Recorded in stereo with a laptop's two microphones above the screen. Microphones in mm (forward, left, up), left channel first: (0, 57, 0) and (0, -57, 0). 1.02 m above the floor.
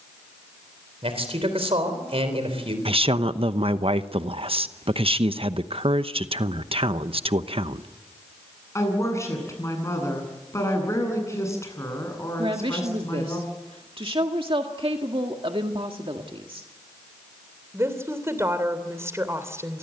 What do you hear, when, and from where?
1.0 s a man speaking: 60° right (ahead or behind), 3.5 m
2.9 s a woman speaking: 55° right (ahead or behind), 0.9 m
8.8 s a woman speaking: 25° left (ahead or behind), 9 m
12.4 s a woman speaking: 50° right (ahead or behind), 1.8 m
17.7 s a woman speaking: 25° right (ahead or behind), 3 m